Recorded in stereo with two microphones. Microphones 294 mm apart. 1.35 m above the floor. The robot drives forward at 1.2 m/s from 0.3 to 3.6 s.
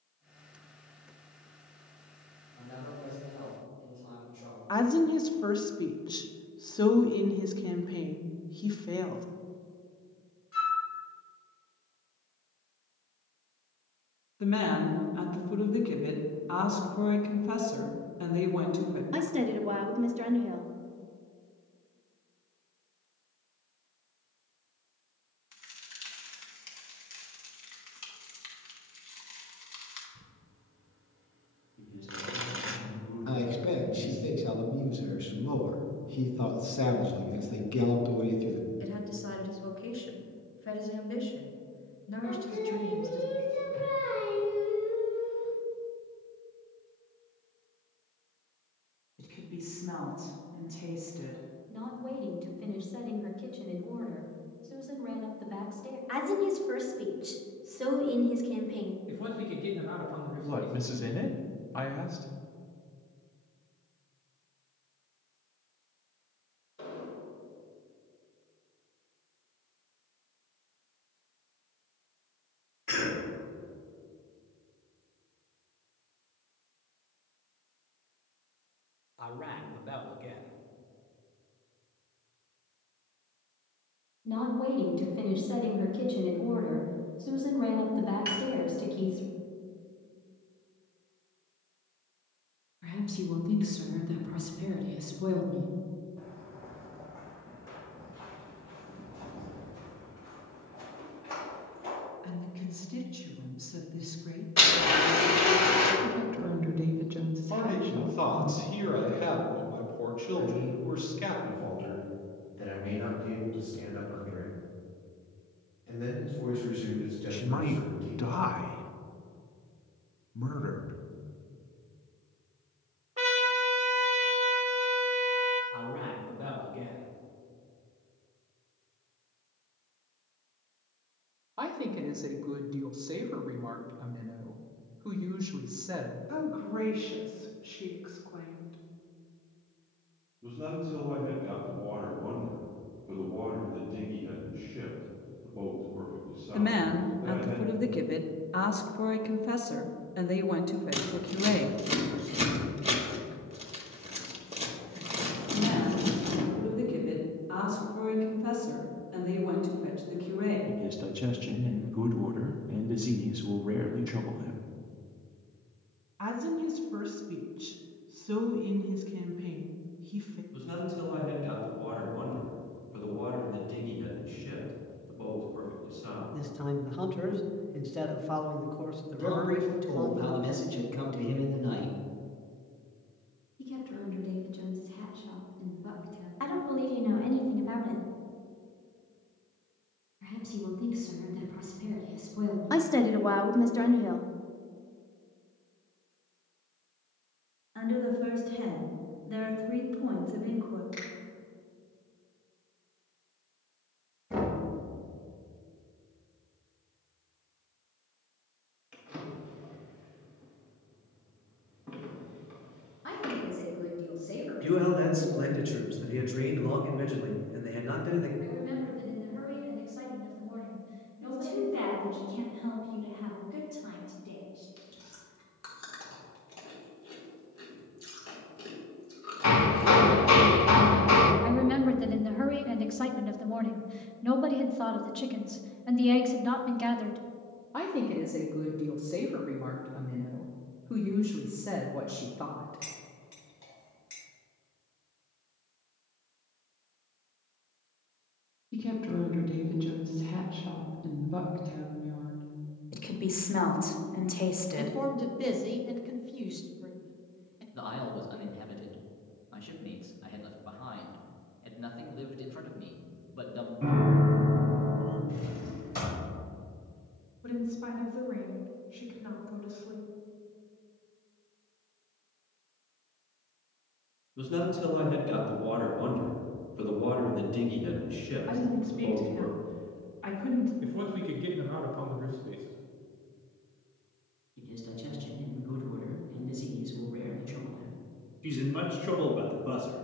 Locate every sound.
2.5 s a man speaking: 35° left (ahead or behind), 2.5 m; by 4.6 s 20° left (ahead or behind), 3.5 m
4.7 s a woman speaking: 15° left (ahead or behind), 0.5 m
10.5 s a flute: 55° left (ahead or behind), 1.8 m
14.4 s a woman speaking: 65° left (ahead or behind), 1.1 m
19.1 s a woman speaking: 20° right (ahead or behind), 0.6 m
25.5 s a crack: 75° left (ahead or behind), 1.2 m
30.1 s crumpling: 45° right (ahead or behind), 0.5 m
31.8 s a man speaking: 80° left, 2.5 m
33.3 s a man speaking: 70° left (ahead or behind), 1.0 m
38.8 s a woman speaking: 45° left (ahead or behind), 1.1 m
42.2 s singing: 35° left (ahead or behind), 2.5 m
49.2 s a woman speaking: 75° left (ahead or behind), 1.5 m
51.7 s a woman speaking: 5° left (ahead or behind), 1.9 m
56.1 s a woman speaking: centre (ahead or behind), 1.2 m
59.1 s a man speaking: 80° left, 2 m
60.4 s a woman speaking: 10° left (ahead or behind), 0.9 m
66.8 s an explosion: 40° left (ahead or behind), 1.7 m
72.9 s a cough: 80° left, 2 m
79.2 s a man speaking: 35° left (ahead or behind), 0.9 m
84.2 s a woman speaking: 15° left (ahead or behind), 1.3 m
88.2 s a piano: 30° right (ahead or behind), 1.1 m
92.8 s a woman speaking: 55° left (ahead or behind), 1.6 m
96.2 s footsteps: 5° left (ahead or behind), 1.8 m; by 102.0 s 20° left (ahead or behind), 7 m
102.2 s a woman speaking: 60° left (ahead or behind), 1.4 m
104.6 s a blender: 55° left (ahead or behind), 1.3 m
106.0 s a woman speaking: 5° right (ahead or behind), 0.8 m
107.5 s a man speaking: 25° left (ahead or behind), 1.2 m
110.3 s a man speaking: 40° left (ahead or behind), 1.9 m
117.3 s a man speaking: 70° left (ahead or behind), 0.7 m
123.2 s a trumpet: 20° right (ahead or behind), 0.8 m
125.7 s a man speaking: 80° left, 1.5 m
131.6 s a woman speaking: 15° right (ahead or behind), 0.7 m
136.3 s a woman speaking: 60° left (ahead or behind), 1.5 m
140.4 s a man speaking: 10° right (ahead or behind), 2.5 m
146.5 s a woman speaking: 35° left (ahead or behind), 0.5 m
150.9 s scissors: 20° right (ahead or behind), 0.8 m
155.5 s a woman speaking: 50° left (ahead or behind), 2.5 m
160.7 s a man speaking: 15° right (ahead or behind), 0.5 m
166.2 s a woman speaking: 60° right (ahead or behind), 0.7 m
170.5 s a man speaking: 80° left, 2 m
176.3 s a man speaking: centre (ahead or behind), 0.9 m
179.2 s a man speaking: 70° left (ahead or behind), 1.6 m
183.6 s a woman speaking: 70° left (ahead or behind), 2 m
186.4 s a woman speaking: 75° left (ahead or behind), 1.2 m
190.2 s a woman speaking: 70° left (ahead or behind), 1.1 m
192.7 s a woman speaking: 10° left (ahead or behind), 0.5 m
197.8 s a woman speaking: 70° left (ahead or behind), 2 m
200.9 s a finger snap: 75° left (ahead or behind), 2.0 m
204.3 s knocking: 5° right (ahead or behind), 2.5 m
208.9 s a drawer: 5° right (ahead or behind), 1.9 m
213.0 s a woman speaking: 40° left (ahead or behind), 1.1 m
214.6 s a man speaking: 45° left (ahead or behind), 1.3 m
218.4 s a woman speaking: 85° left, 2 m
221.2 s a woman speaking: 75° left (ahead or behind), 1.4 m
224.8 s chewing: 50° left (ahead or behind), 1.5 m
229.4 s hammering: 60° left (ahead or behind), 0.6 m
231.4 s a woman speaking: 5° left (ahead or behind), 0.5 m
237.7 s a woman speaking: 10° left (ahead or behind), 0.6 m
242.8 s cutlery clinking: 60° left (ahead or behind), 1.3 m
248.7 s a woman speaking: 15° left (ahead or behind), 0.8 m
252.9 s a woman speaking: 30° left (ahead or behind), 0.8 m
254.8 s a man speaking: centre (ahead or behind), 1.1 m
257.7 s a man speaking: 55° left (ahead or behind), 1.1 m
263.8 s a piano: 25° right (ahead or behind), 1.0 m
265.3 s a drawer: 30° left (ahead or behind), 2 m
267.4 s a woman speaking: 75° left (ahead or behind), 1.9 m
274.4 s a man speaking: 45° left (ahead or behind), 1.9 m
278.5 s a woman speaking: 80° left, 2 m
280.8 s a man speaking: 45° right (ahead or behind), 0.6 m
284.6 s a man speaking: 75° left (ahead or behind), 2.5 m
288.4 s a man speaking: 65° left (ahead or behind), 2 m